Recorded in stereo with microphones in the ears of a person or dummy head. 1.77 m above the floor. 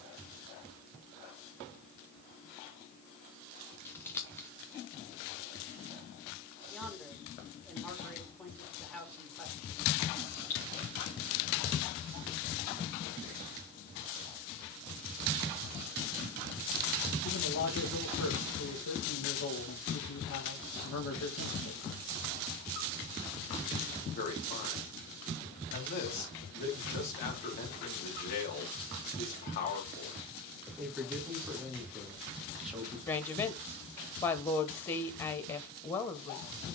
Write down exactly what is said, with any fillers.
Yonder, and Marguerite pointed to the house in question. I'm going to log his little first, who is thirteen years old, and see if he has murmured his innocence. Very fine. And this, written just after entering the jail, is powerful. They forgive me for anything. Strange Events by Lord C A F Wellesley.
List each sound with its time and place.
3.9 s scissors: 10° left (ahead or behind), 2 m
6.7 s a man speaking: centre (ahead or behind), 3.5 m
10.5 s dripping: 40° left (ahead or behind), 5 m
17.2 s a man speaking: 80° left, 2.5 m
24.1 s a man speaking: 50° left (ahead or behind), 4.5 m
30.7 s a man speaking: 5° right (ahead or behind), 3 m
33.1 s a woman speaking: 20° left (ahead or behind), 1.3 m